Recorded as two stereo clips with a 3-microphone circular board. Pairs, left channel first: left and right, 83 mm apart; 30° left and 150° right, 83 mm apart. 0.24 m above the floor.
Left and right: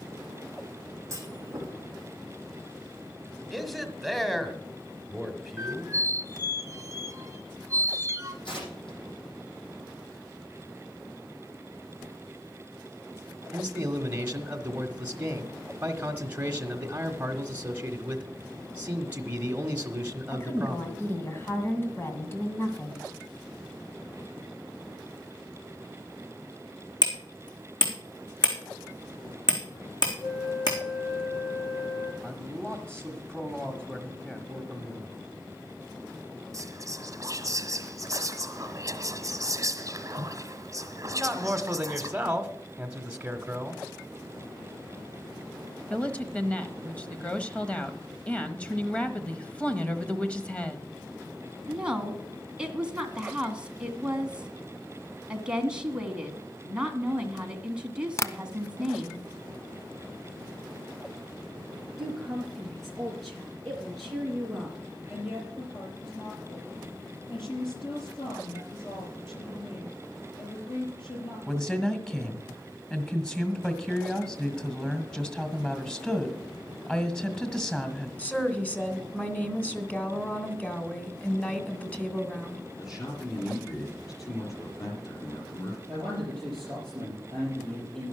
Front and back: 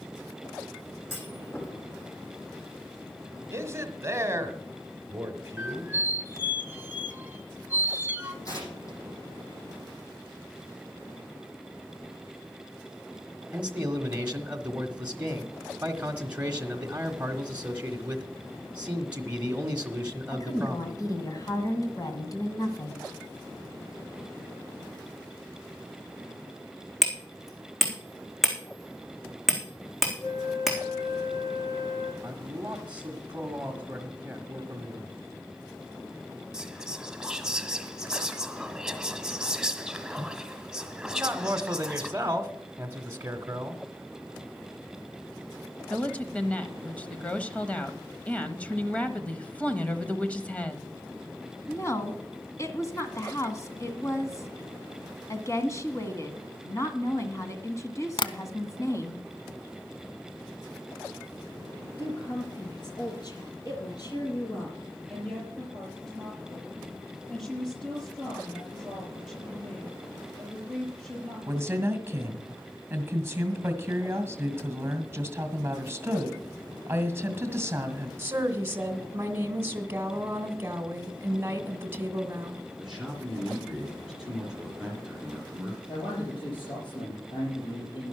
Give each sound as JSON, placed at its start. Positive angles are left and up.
{"t": 1.1, "sound": "a clunk", "azimuth_deg": -35, "distance_m": 4.0}
{"t": 3.5, "sound": "a man speaking", "azimuth_deg": 180, "distance_m": 1.2}
{"t": 5.6, "sound": "a squeak", "azimuth_deg": -100, "distance_m": 1.1}
{"t": 8.4, "sound": "tearing paper", "azimuth_deg": 80, "distance_m": 9.0}
{"t": 13.5, "sound": "a man speaking", "azimuth_deg": -110, "distance_m": 1.0}
{"t": 20.3, "sound": "a woman speaking", "azimuth_deg": 40, "distance_m": 2.0}
{"t": 27.0, "sound": "hammering", "azimuth_deg": 120, "distance_m": 4.0}
{"t": 30.2, "sound": "a flute", "azimuth_deg": 80, "distance_m": 1.8}
{"t": 32.2, "sound": "a man speaking", "azimuth_deg": 155, "distance_m": 1.3}
{"t": 36.5, "sound": "whispering", "azimuth_deg": -70, "distance_m": 1.9}
{"t": 41.1, "sound": "a man speaking", "azimuth_deg": -150, "distance_m": 1.0}
{"t": 45.9, "sound": "a woman speaking", "azimuth_deg": 55, "distance_m": 0.9}
{"t": 51.7, "sound": "a woman speaking", "azimuth_deg": -15, "distance_m": 1.8}
{"t": 58.2, "sound": "tapping", "azimuth_deg": 40, "distance_m": 0.6}
{"t": 62.0, "sound": "a woman speaking", "azimuth_deg": 5, "distance_m": 4.0}
{"t": 65.1, "sound": "a woman speaking", "azimuth_deg": 110, "distance_m": 6.5}
{"t": 71.5, "sound": "a woman speaking", "azimuth_deg": 165, "distance_m": 1.9}
{"t": 78.2, "sound": "a woman speaking", "azimuth_deg": 155, "distance_m": 1.8}
{"t": 82.8, "sound": "a man speaking", "azimuth_deg": 125, "distance_m": 3.5}
{"t": 85.9, "sound": "a man speaking", "azimuth_deg": 10, "distance_m": 6.0}